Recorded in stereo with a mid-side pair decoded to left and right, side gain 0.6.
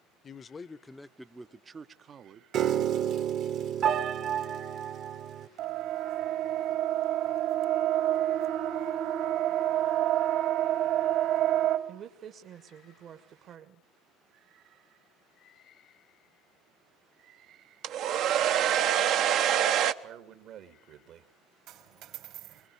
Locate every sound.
0.2 s a man speaking: 40° left, 0.9 m; by 2.4 s 50° right, 0.9 m
2.5 s a piano: 55° right, 1.6 m
5.6 s a siren: 70° right, 4 m
11.9 s a woman speaking: 50° right, 1.6 m
17.8 s a hair dryer: 60° right, 1.0 m
20.0 s a man speaking: 60° right, 2 m
21.7 s a dropped coin: 65° right, 3.5 m